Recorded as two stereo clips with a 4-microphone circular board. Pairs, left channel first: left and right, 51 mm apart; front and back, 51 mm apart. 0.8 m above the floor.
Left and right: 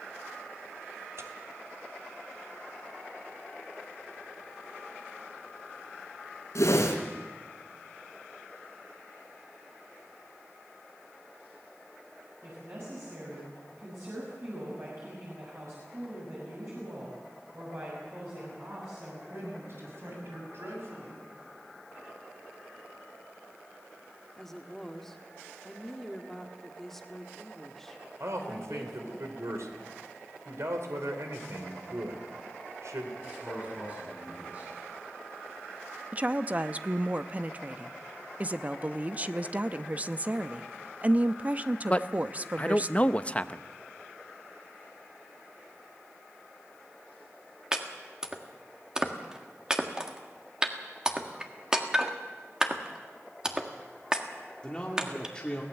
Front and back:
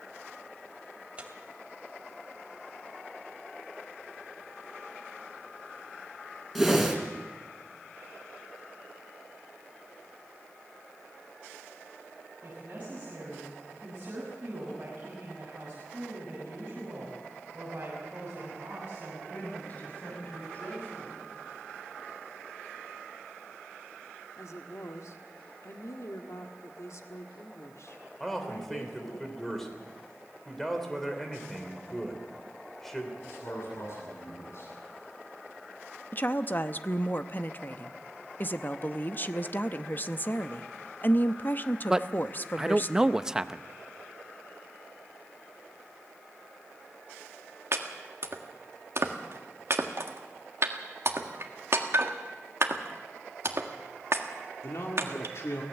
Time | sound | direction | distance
1.2 | tearing paper | 115° right | 2 m
6.5 | a whoosh | 95° left | 3 m
12.4 | a woman speaking | 120° right | 6.5 m
19.3 | a man speaking | 55° right | 7 m
24.4 | a woman speaking | 5° left | 1.4 m
28.2 | a man speaking | 80° right | 3 m
33.2 | a man speaking | 25° right | 10 m
36.1 | a woman speaking | 35° right | 0.7 m
41.9 | a man speaking | 115° left | 0.6 m
47.7 | chopping | 160° right | 1.6 m
54.6 | a man speaking | 20° left | 2 m